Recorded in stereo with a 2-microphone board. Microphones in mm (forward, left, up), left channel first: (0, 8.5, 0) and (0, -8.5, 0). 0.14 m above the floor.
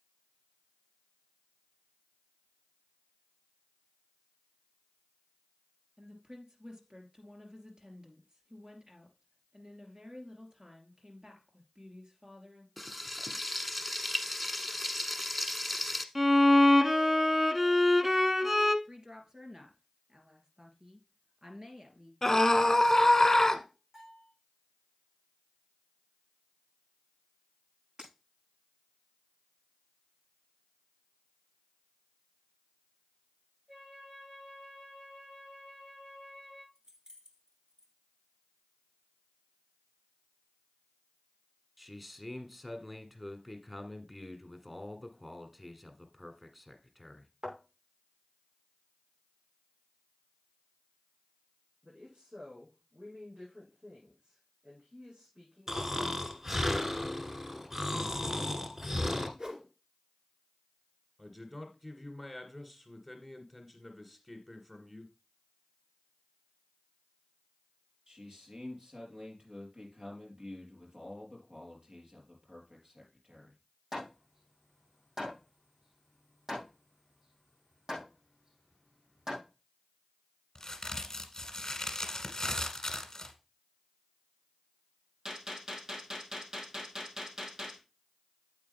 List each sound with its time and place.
6.0 s a woman speaking: 60° right (ahead or behind), 2.5 m
12.8 s frying: 10° right (ahead or behind), 0.9 m
16.1 s a violin: 20° right (ahead or behind), 0.6 m
18.9 s a woman speaking: 40° right (ahead or behind), 2.5 m
22.2 s a scream: 25° left (ahead or behind), 1.1 m
23.9 s a bell: 55° right (ahead or behind), 6 m
28.0 s breaking glass: 80° right, 8 m
33.7 s a flute: 20° right (ahead or behind), 7.5 m
36.8 s keys jangling: 55° right (ahead or behind), 1.7 m
41.8 s a man speaking: 10° right (ahead or behind), 1.2 m
47.4 s a thud: 75° right (ahead or behind), 7.5 m
51.8 s a woman speaking: 65° right (ahead or behind), 6.5 m
55.7 s snoring: 30° right (ahead or behind), 1.3 m
59.4 s a whoosh: 45° right (ahead or behind), 2 m
61.2 s a man speaking: 20° right (ahead or behind), 1.7 m
68.1 s a man speaking: 65° right (ahead or behind), 3.5 m
73.9 s hammering: 25° right (ahead or behind), 5 m
80.5 s a crack: 25° left (ahead or behind), 1.5 m
85.2 s a gunshot: 35° right (ahead or behind), 2.5 m